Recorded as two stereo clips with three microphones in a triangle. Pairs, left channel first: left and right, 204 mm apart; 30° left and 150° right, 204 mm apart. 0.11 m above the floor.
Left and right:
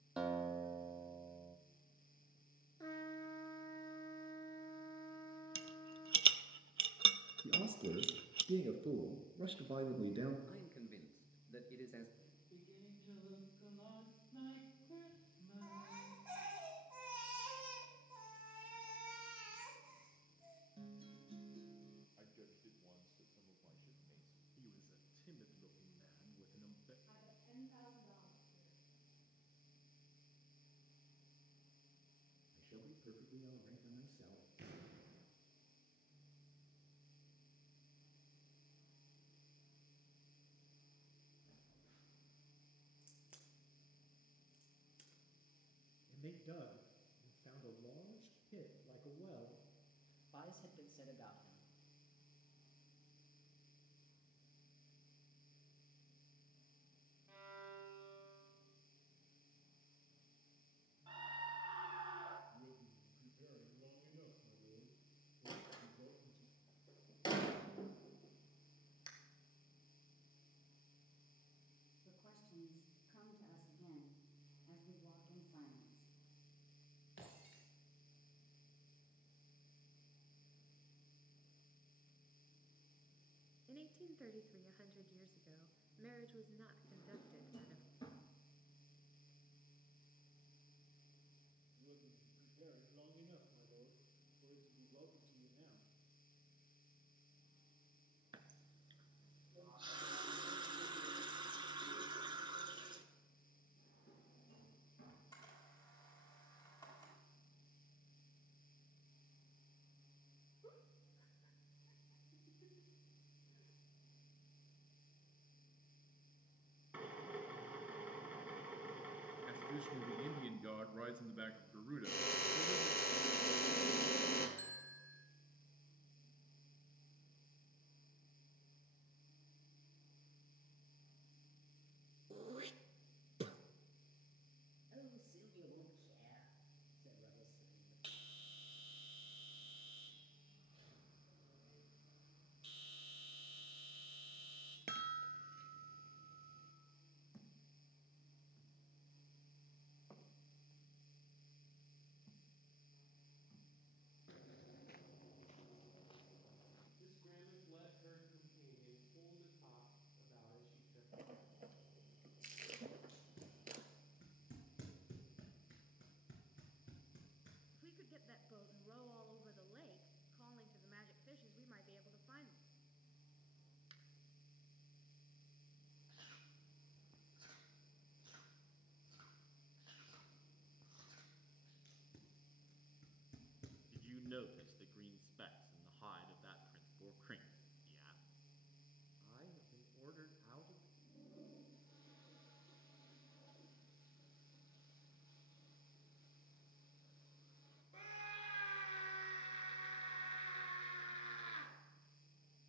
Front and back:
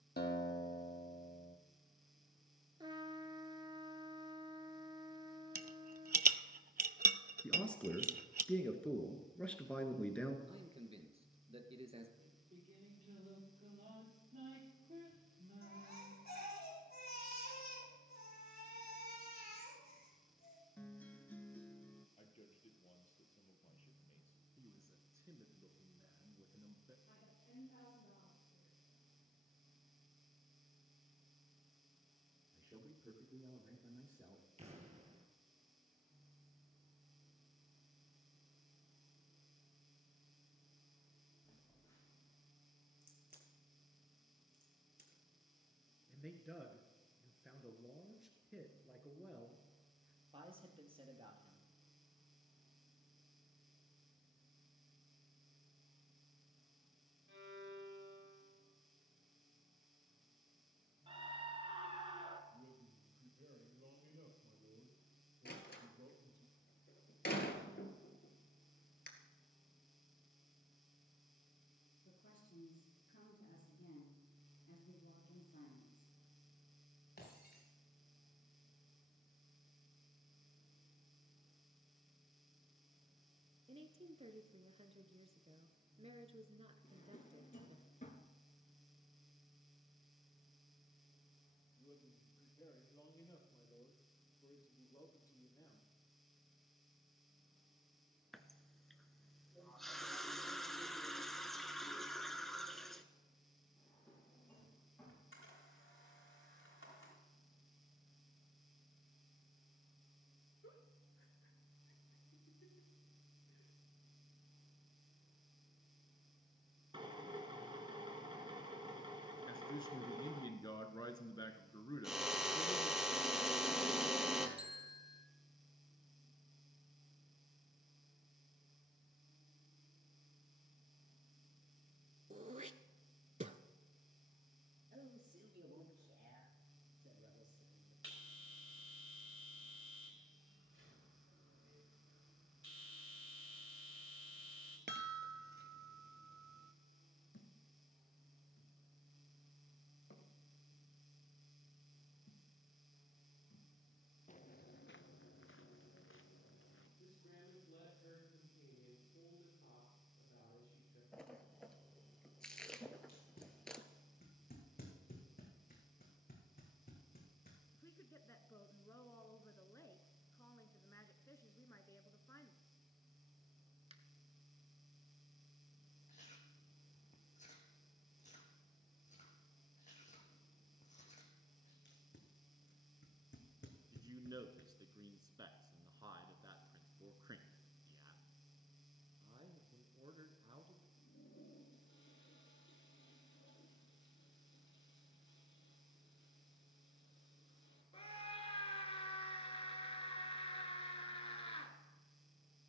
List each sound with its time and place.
0.2 s a guitar: 5° right, 1.8 m
2.8 s a trumpet: 155° left, 1.0 m
5.5 s a rattle: 105° right, 0.6 m
7.4 s a man speaking: 50° right, 1.6 m
10.5 s a man speaking: 165° left, 1.7 m
12.2 s singing: 160° left, 6.5 m
15.6 s a baby crying: 10° right, 5 m
20.8 s a guitar: 50° right, 0.7 m
22.2 s a man speaking: 20° right, 1.8 m
24.6 s a man speaking: 160° left, 1.3 m
27.1 s a woman speaking: 70° left, 7 m
32.5 s a man speaking: 75° right, 3 m
34.6 s an explosion: 100° right, 2.0 m
41.4 s a phone buzzing: 105° left, 5 m
43.0 s a crack: 175° right, 2 m
46.1 s a man speaking: 125° left, 1.4 m
50.3 s a man speaking: 150° left, 2.5 m
57.3 s a violin: 170° right, 3 m
61.1 s a scream: 125° right, 1.4 m
62.5 s a man speaking: 120° right, 4.5 m
65.5 s a door slam: 25° left, 1.8 m
72.0 s a woman speaking: 30° left, 3.5 m
77.2 s breaking glass: 70° left, 5 m
83.7 s a woman speaking: 170° right, 1.2 m
86.8 s a drawer: 35° left, 1.1 m
91.8 s a man speaking: 40° right, 3 m
98.3 s a running tap: 55° right, 0.9 m
103.8 s a drawer: 110° left, 6.5 m
105.1 s a camera shutter: 20° left, 7 m
110.6 s a giggle: 25° left, 2.5 m
116.9 s a drill: 160° right, 1.6 m
119.5 s a man speaking: 15° right, 1.4 m
122.0 s a drill: 125° left, 1.6 m
124.6 s a bell: 165° left, 1.9 m
132.3 s throat clearing: 125° right, 0.6 m
134.9 s a man speaking: 120° right, 3.5 m
138.0 s a bell: 155° right, 5 m
144.9 s a chime: 125° right, 1.0 m
147.3 s a thud: 15° left, 1.8 m
154.3 s footsteps: 80° left, 0.6 m; by 156.9 s 20° left, 1.6 m
157.0 s a man speaking: 55° left, 4.5 m
161.1 s a splash: 55° right, 1.1 m
163.1 s tape being pulled: 75° left, 3.5 m
167.7 s a woman speaking: 15° right, 1.1 m
173.9 s a finger snap: 125° right, 1.0 m
176.1 s chewing: 25° right, 1.9 m
181.8 s tape being pulled: 60° left, 2.5 m
183.9 s a man speaking: 160° right, 1.1 m
189.2 s a man speaking: 135° right, 1.2 m
191.0 s a toilet flushing: 20° left, 2 m
197.9 s a scream: 65° left, 1.9 m